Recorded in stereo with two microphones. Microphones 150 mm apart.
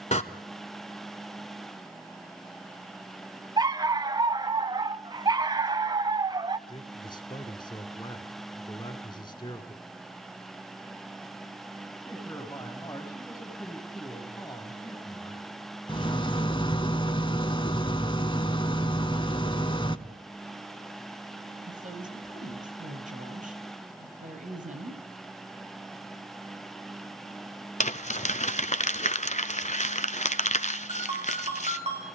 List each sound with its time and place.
0.1 s a door slam: 50° left (ahead or behind), 1.2 m
3.6 s a dog barking: 30° right (ahead or behind), 0.6 m
6.7 s a man speaking: 30° left (ahead or behind), 2.5 m
12.1 s a man speaking: 25° left (ahead or behind), 6 m
15.9 s a rattle: 35° left (ahead or behind), 0.9 m
21.6 s a woman speaking: 60° right (ahead or behind), 4 m
27.8 s crumpling: 55° left (ahead or behind), 0.8 m
30.9 s a ringtone: 45° right (ahead or behind), 8.5 m